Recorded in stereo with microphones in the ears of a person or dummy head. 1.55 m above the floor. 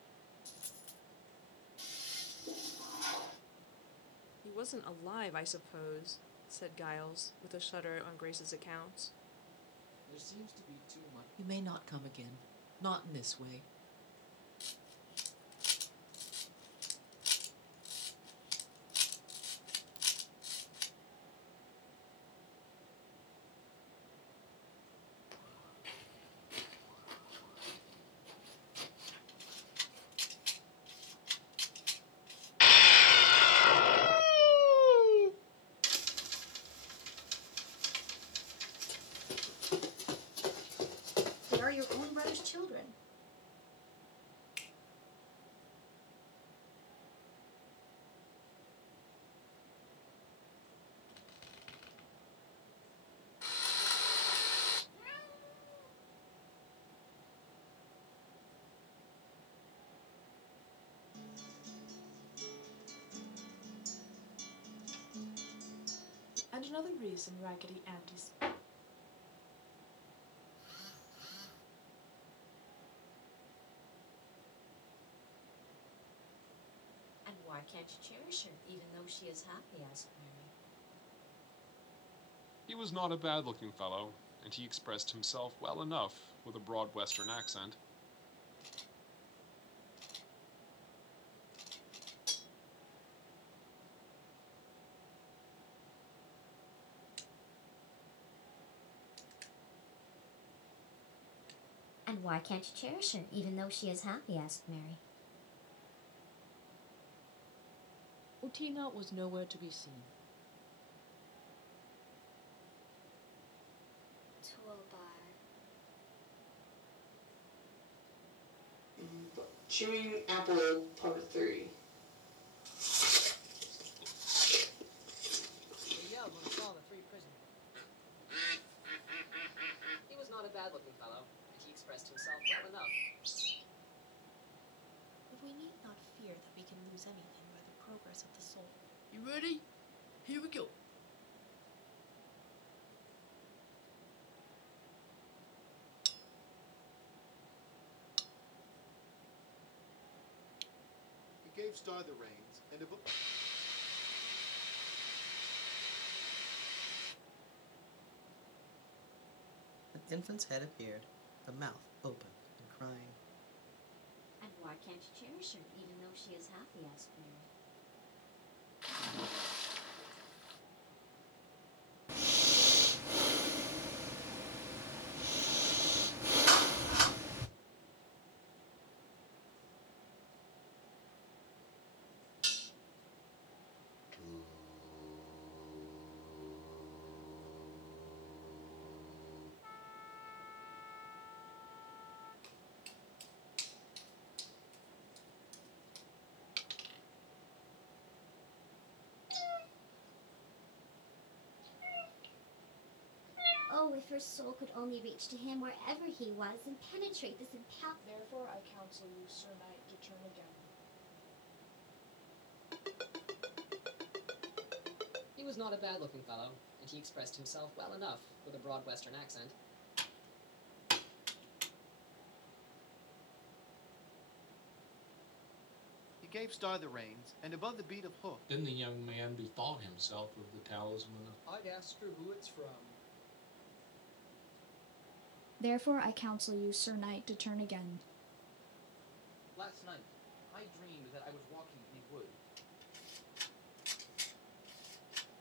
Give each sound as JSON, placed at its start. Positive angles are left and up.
{"t": 0.5, "sound": "a dropped coin", "side_deg": 10, "distance_m": 3.5}
{"t": 1.8, "sound": "a toilet flushing", "side_deg": -30, "distance_m": 3.0}
{"t": 4.4, "sound": "a woman speaking", "side_deg": 40, "distance_m": 0.5}
{"t": 10.1, "sound": "a man speaking", "side_deg": -80, "distance_m": 2.0}
{"t": 11.4, "sound": "a woman speaking", "side_deg": -55, "distance_m": 1.2}
{"t": 14.6, "sound": "a camera shutter", "side_deg": 20, "distance_m": 1.3}
{"t": 19.9, "sound": "a ringtone", "side_deg": -20, "distance_m": 1.0}
{"t": 25.3, "sound": "footsteps", "side_deg": 20, "distance_m": 2.0}
{"t": 29.1, "sound": "a camera shutter", "side_deg": -5, "distance_m": 5.5}
{"t": 32.6, "sound": "a scream", "side_deg": 40, "distance_m": 0.9}
{"t": 35.8, "sound": "a crack", "side_deg": -85, "distance_m": 2.5}
{"t": 38.9, "sound": "running footsteps", "side_deg": 40, "distance_m": 3.5}
{"t": 41.5, "sound": "a woman speaking", "side_deg": -65, "distance_m": 4.0}
{"t": 44.6, "sound": "a finger snap", "side_deg": -5, "distance_m": 0.9}
{"t": 51.1, "sound": "a squeak", "side_deg": 10, "distance_m": 1.1}
{"t": 53.4, "sound": "sawing", "side_deg": 15, "distance_m": 1.5}
{"t": 54.9, "sound": "a cat meowing", "side_deg": 25, "distance_m": 1.8}
{"t": 61.1, "sound": "a guitar", "side_deg": -60, "distance_m": 1.5}
{"t": 66.5, "sound": "a woman speaking", "side_deg": -10, "distance_m": 1.7}
{"t": 68.4, "sound": "hammering", "side_deg": 5, "distance_m": 2.5}
{"t": 70.5, "sound": "a phone buzzing", "side_deg": -10, "distance_m": 4.5}
{"t": 77.2, "sound": "a woman speaking", "side_deg": 20, "distance_m": 3.0}
{"t": 82.7, "sound": "a man speaking", "side_deg": 0, "distance_m": 0.8}
{"t": 87.1, "sound": "a bell", "side_deg": -45, "distance_m": 1.0}
{"t": 88.6, "sound": "a camera shutter", "side_deg": 0, "distance_m": 6.0}
{"t": 92.3, "sound": "cutlery clinking", "side_deg": -25, "distance_m": 4.0}
{"t": 97.2, "sound": "a crack", "side_deg": -50, "distance_m": 2.0}
{"t": 102.1, "sound": "a woman speaking", "side_deg": 50, "distance_m": 0.9}
{"t": 108.4, "sound": "a woman speaking", "side_deg": -20, "distance_m": 0.6}
{"t": 114.4, "sound": "a woman speaking", "side_deg": 10, "distance_m": 3.5}
{"t": 119.0, "sound": "chewing", "side_deg": -60, "distance_m": 3.0}
{"t": 125.9, "sound": "a man speaking", "side_deg": 25, "distance_m": 1.6}
{"t": 127.7, "sound": "a bird", "side_deg": -30, "distance_m": 1.4}
{"t": 130.1, "sound": "a man speaking", "side_deg": 10, "distance_m": 5.0}
{"t": 132.2, "sound": "a bird", "side_deg": -70, "distance_m": 1.9}
{"t": 135.3, "sound": "a woman speaking", "side_deg": -85, "distance_m": 1.7}
{"t": 139.1, "sound": "a child speaking", "side_deg": 60, "distance_m": 1.1}
{"t": 146.1, "sound": "a bell", "side_deg": -55, "distance_m": 0.6}
{"t": 151.4, "sound": "a man speaking", "side_deg": -60, "distance_m": 3.0}
{"t": 153.1, "sound": "a hiss", "side_deg": 20, "distance_m": 4.5}
{"t": 159.9, "sound": "a man speaking", "side_deg": -65, "distance_m": 1.2}
{"t": 164.4, "sound": "a woman speaking", "side_deg": -15, "distance_m": 2.5}
{"t": 168.8, "sound": "a splash", "side_deg": -5, "distance_m": 1.3}
{"t": 172.1, "sound": "breathing", "side_deg": -10, "distance_m": 0.7}
{"t": 176.5, "sound": "a clap", "side_deg": -50, "distance_m": 3.0}
{"t": 182.4, "sound": "dishes clattering", "side_deg": -80, "distance_m": 4.0}
{"t": 184.1, "sound": "singing", "side_deg": 15, "distance_m": 4.5}
{"t": 189.6, "sound": "a trumpet", "side_deg": -15, "distance_m": 5.0}
{"t": 192.4, "sound": "footsteps", "side_deg": -20, "distance_m": 1.6}
{"t": 196.6, "sound": "a dropped coin", "side_deg": -40, "distance_m": 1.3}
{"t": 199.3, "sound": "a cat meowing", "side_deg": -20, "distance_m": 1.1}
{"t": 203.7, "sound": "a woman speaking", "side_deg": -40, "distance_m": 1.6}
{"t": 208.0, "sound": "a woman speaking", "side_deg": 5, "distance_m": 3.0}
{"t": 212.7, "sound": "a ringtone", "side_deg": -15, "distance_m": 1.7}
{"t": 215.4, "sound": "a man speaking", "side_deg": -25, "distance_m": 2.0}
{"t": 220.0, "sound": "typing on a keyboard", "side_deg": -40, "distance_m": 1.2}
{"t": 226.2, "sound": "a man speaking", "side_deg": 0, "distance_m": 0.8}
{"t": 228.5, "sound": "a man speaking", "side_deg": -35, "distance_m": 1.9}
{"t": 231.5, "sound": "a woman speaking", "side_deg": 20, "distance_m": 2.5}
{"t": 235.6, "sound": "a woman speaking", "side_deg": -45, "distance_m": 0.6}
{"t": 239.6, "sound": "a man speaking", "side_deg": 10, "distance_m": 1.5}
{"t": 242.6, "sound": "a camera shutter", "side_deg": -15, "distance_m": 4.0}